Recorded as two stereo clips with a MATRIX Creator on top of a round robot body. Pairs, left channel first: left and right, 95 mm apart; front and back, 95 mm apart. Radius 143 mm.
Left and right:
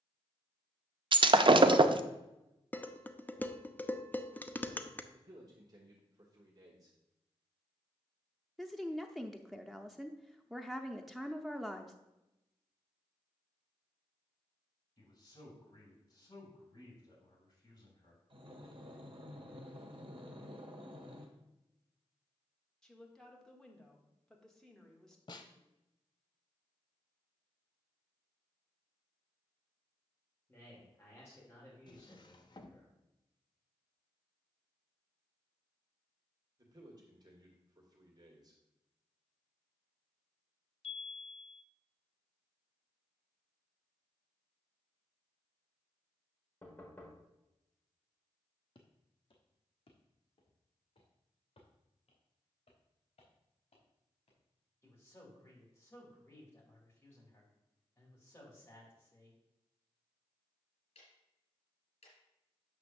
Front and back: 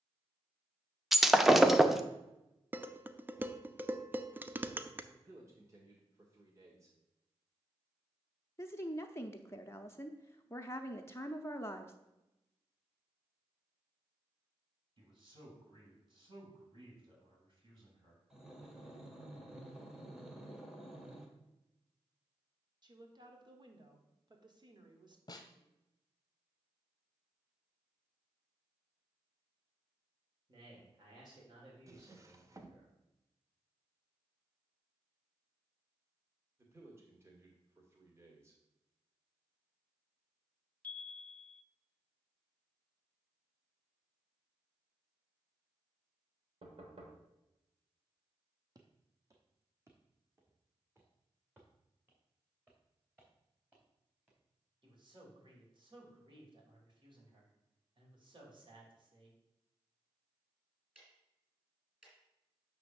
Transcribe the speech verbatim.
Appeals continued for three days. Visiting nothing, declared Allison. We're having the time of our lives. He was so grieved, so grieved at my refusing her. She looked out of the window, but the scenery was Nay, I ask it not of you, said the angry girl. The pillage continued for three days. He was so grieved, so grieved at my refusing her, and it was so sad to see.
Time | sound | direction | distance
1.1 | breaking glass | 95° right | 0.6 m
2.7 | dishes clattering | 140° left | 0.7 m
5.1 | a man speaking | 130° right | 1.3 m
8.6 | a woman speaking | 5° right | 0.8 m
15.0 | a man speaking | 145° left | 4 m
18.3 | breathing | 100° right | 1.6 m
22.8 | a woman speaking | 175° left | 1.6 m
25.3 | a snare drum | 50° left | 0.7 m
30.5 | a man speaking | 145° left | 2.5 m
31.9 | a drawer | 125° left | 0.9 m
36.6 | a man speaking | 125° right | 1.9 m
40.8 | a chime | 75° left | 0.6 m
46.6 | knocking | 160° left | 1.7 m
48.8 | footsteps | 125° left | 1.0 m
54.8 | a man speaking | 150° left | 3 m
61.0 | ticking | 100° left | 3.5 m